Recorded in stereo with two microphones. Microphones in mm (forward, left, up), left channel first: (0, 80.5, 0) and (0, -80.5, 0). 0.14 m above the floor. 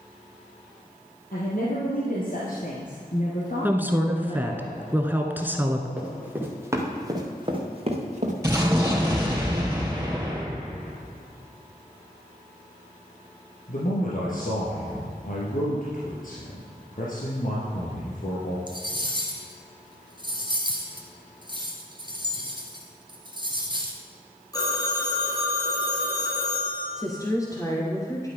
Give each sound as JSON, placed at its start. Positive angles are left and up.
{"t": 1.3, "sound": "a woman speaking", "side_deg": 65, "distance_m": 3.5}
{"t": 3.6, "sound": "a woman speaking", "side_deg": -10, "distance_m": 1.4}
{"t": 6.0, "sound": "running footsteps", "side_deg": -5, "distance_m": 3.5}
{"t": 8.4, "sound": "an explosion", "side_deg": -20, "distance_m": 3.0}
{"t": 13.7, "sound": "a man speaking", "side_deg": 60, "distance_m": 3.0}
{"t": 18.7, "sound": "cutlery clinking", "side_deg": -30, "distance_m": 1.6}
{"t": 24.5, "sound": "a phone ringing", "side_deg": 25, "distance_m": 3.0}
{"t": 27.0, "sound": "a woman speaking", "side_deg": 20, "distance_m": 2.0}